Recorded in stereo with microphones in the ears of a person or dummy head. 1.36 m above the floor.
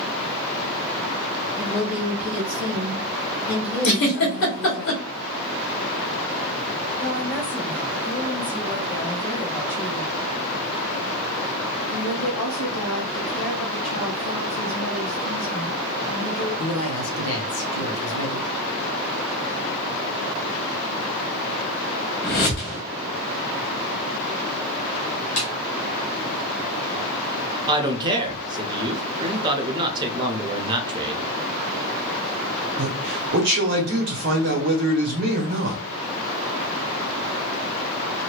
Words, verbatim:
And will be repeated soon. Thank you. Well, and that's enough. Humans who work there are very about children. And when they also died, the care of the child follows his mother's instinct. And the girl... You know, I asked to dance. George was ready. I don't care, said the youth, for he thought it would not take long to learn that trade. But what shall I do to find out whether it is me or not?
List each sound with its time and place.
1.6 s a woman speaking: 10° right (ahead or behind), 1.2 m
3.8 s a giggle: 60° left (ahead or behind), 1.4 m
7.0 s a woman speaking: 20° left (ahead or behind), 1.2 m
11.9 s a woman speaking: centre (ahead or behind), 1.8 m
16.6 s a woman speaking: 80° left, 1.3 m
22.2 s a whoosh: 60° left (ahead or behind), 1.2 m
25.4 s a snare drum: 65° left (ahead or behind), 1.9 m
27.7 s a man speaking: 25° right (ahead or behind), 0.8 m
32.8 s a man speaking: 55° right (ahead or behind), 1.2 m